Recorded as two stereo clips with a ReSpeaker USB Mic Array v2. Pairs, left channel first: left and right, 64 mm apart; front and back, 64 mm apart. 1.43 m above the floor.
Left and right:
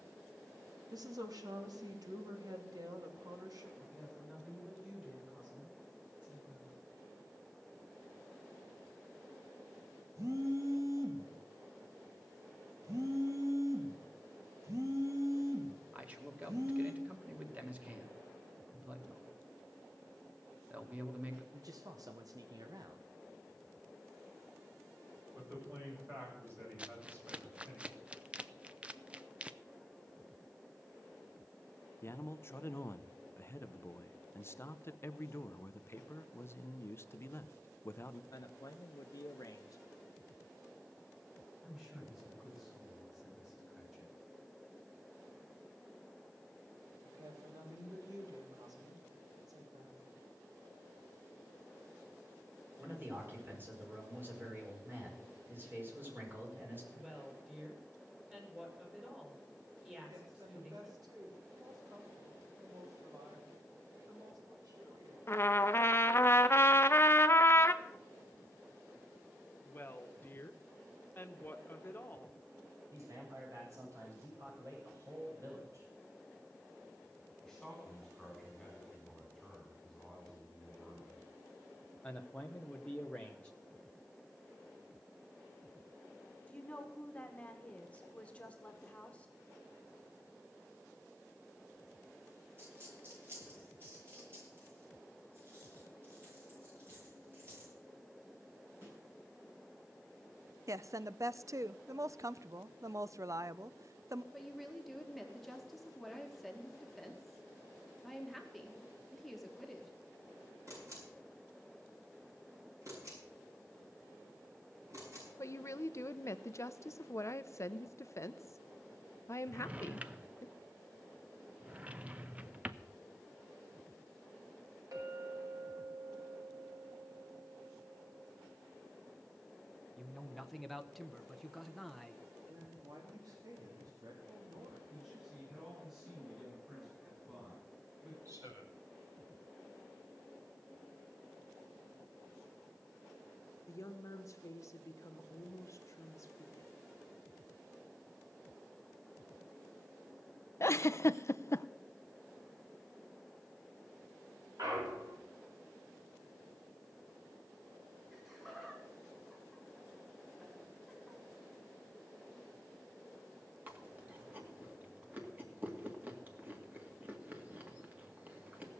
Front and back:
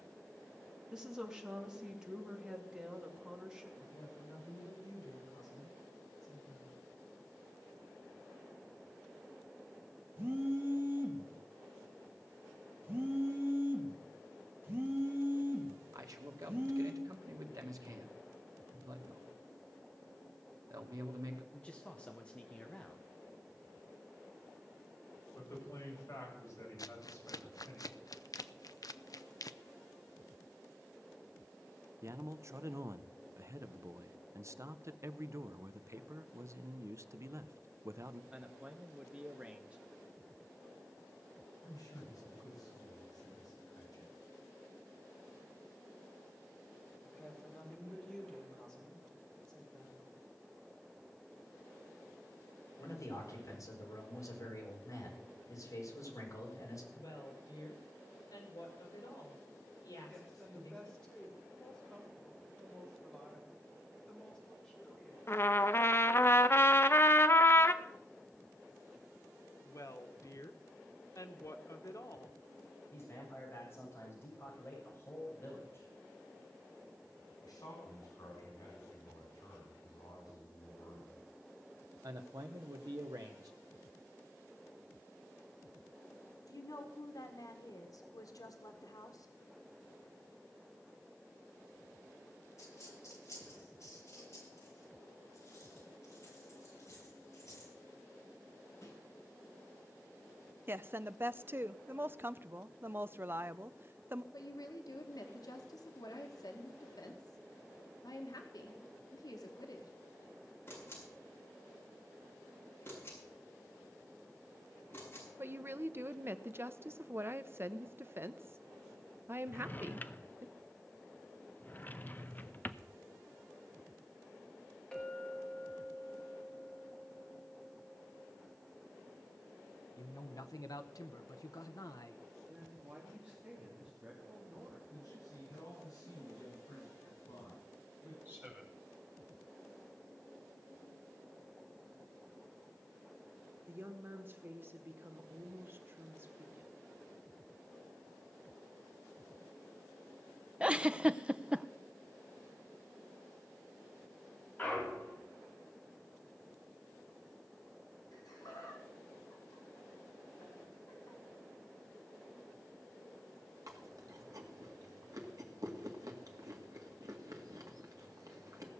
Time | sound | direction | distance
0.9 | a woman speaking | 100° right | 2.5 m
3.8 | a woman speaking | 20° right | 8.5 m
10.2 | a phone buzzing | 125° right | 2.5 m
15.9 | a man speaking | 155° right | 2 m
21.5 | a man speaking | 75° right | 1.0 m
25.4 | a man speaking | 40° right | 7 m
26.8 | crumpling | 20° right | 0.6 m
32.0 | a man speaking | 140° left | 0.7 m
38.3 | a man speaking | 110° left | 0.8 m
41.6 | a man speaking | 15° right | 9 m
47.0 | a woman speaking | 80° right | 5 m
52.8 | a man speaking | 35° right | 5 m
56.9 | a woman speaking | 15° right | 6 m
60.1 | a woman speaking | 75° right | 5 m
65.3 | a trumpet | 45° left | 0.7 m
69.6 | a woman speaking | 30° left | 1.3 m
72.9 | a man speaking | 55° right | 6.5 m
77.4 | a man speaking | straight ahead | 4 m
82.0 | a man speaking | 160° left | 0.9 m
86.5 | a woman speaking | 20° left | 1.6 m
92.6 | a dropped coin | 35° right | 9 m
98.8 | a snare drum | 40° right | 9 m
100.7 | a woman speaking | 125° right | 0.5 m
104.3 | a woman speaking | straight ahead | 1.9 m
110.7 | a camera shutter | 50° right | 7.5 m
115.4 | a woman speaking | 130° left | 0.7 m
119.5 | a drawer | 35° right | 0.6 m
124.9 | a clink | 75° right | 5.5 m
130.0 | a man speaking | straight ahead | 0.8 m
132.5 | a man speaking | 110° right | 2.5 m
134.9 | a man speaking | 10° right | 9 m
138.2 | a man speaking | 120° right | 5.5 m
143.7 | a woman speaking | 125° left | 1.4 m
150.6 | a giggle | 110° left | 0.5 m
154.6 | a clunk | 65° right | 4.5 m
158.1 | laughter | 10° right | 7.5 m
163.7 | chewing | 150° right | 2.0 m